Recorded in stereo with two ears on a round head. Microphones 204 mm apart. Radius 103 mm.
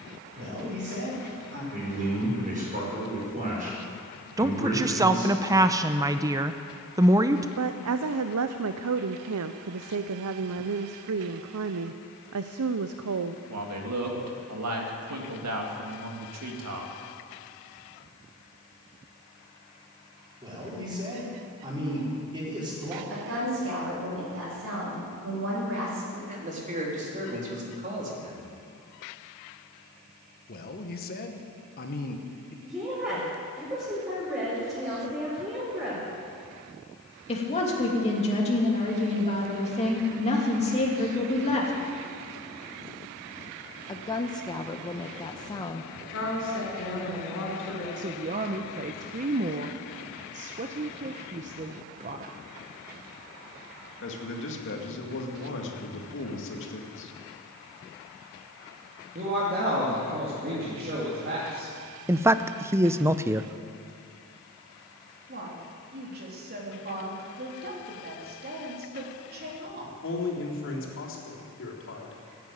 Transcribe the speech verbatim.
Well, he said, I've been gleaning this buckle with flash. Don't put yourself in a passion, my dear. The more you... T- but as I had left my coat in camp for the sake of having my limbs free and climbing, I soon was cold. While they looked, a light twinkled out from among the treetops. Well, he said, I mean, it is thro- A gun scabbard will make that sound when one grasps... What atmospheric disturbance was the cause of that? Well, he said, I mean... Gad! Ever since I read the tales of Ampandra. If once we begin judging and arguing about everything, nothing sacred will be left. A gun scabbard will make that sound. Charles stepped down and allowed the rest of the army played three more, sweating profusely. Wow. As for the dispatches, it wasn't wise for them to fool with such things. He walked out on the Colonel's agreeing to show with facts. In fact, he is not here. Why, you just so embarked the self-defense stance, but chain off. Only inference possible, he replied.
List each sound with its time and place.
0.4 s a man speaking: 50° right (ahead or behind), 7.5 m; by 1.6 s 55° right (ahead or behind), 8 m
1.7 s a man speaking: 35° right (ahead or behind), 6 m
4.4 s a woman speaking: 15° right (ahead or behind), 0.5 m
7.6 s a woman speaking: 70° right (ahead or behind), 0.6 m
13.5 s a man speaking: 85° right, 2.5 m
20.4 s a man speaking: 20° right (ahead or behind), 4.5 m
23.1 s a woman speaking: 65° right (ahead or behind), 6.5 m
26.1 s a man speaking: 35° right (ahead or behind), 3.5 m
30.5 s a man speaking: 40° left (ahead or behind), 1.5 m
32.6 s a woman speaking: 15° right (ahead or behind), 4.5 m
37.3 s a woman speaking: 30° left (ahead or behind), 2.5 m
43.9 s a woman speaking: 20° left (ahead or behind), 0.7 m
46.1 s a woman speaking: 70° left (ahead or behind), 5 m
48.0 s a woman speaking: 30° right (ahead or behind), 0.6 m
54.0 s a man speaking: 60° left (ahead or behind), 2.5 m
59.1 s a man speaking: 40° right (ahead or behind), 3 m
62.1 s a man speaking: 10° right (ahead or behind), 0.5 m
65.3 s a woman speaking: 45° right (ahead or behind), 3.5 m
69.8 s a man speaking: 60° left (ahead or behind), 3.5 m